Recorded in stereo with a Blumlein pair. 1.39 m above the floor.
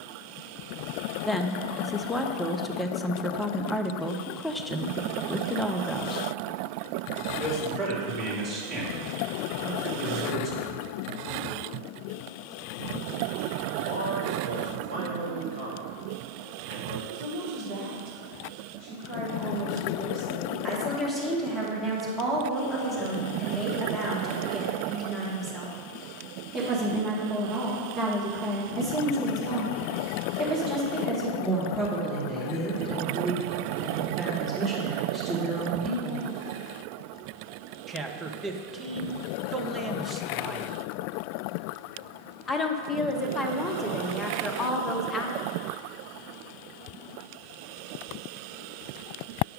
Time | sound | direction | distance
1.2 | a woman speaking | 10° left | 0.7 m
7.4 | a man speaking | 35° right | 2.5 m
13.8 | a man speaking | 60° right | 3 m
17.1 | a woman speaking | 35° right | 2.5 m
20.5 | a woman speaking | 10° right | 2.5 m
26.5 | a woman speaking | 30° right | 1.7 m
31.4 | a woman speaking | 15° right | 3 m
37.9 | a man speaking | 20° right | 0.9 m
42.5 | a woman speaking | 20° left | 0.9 m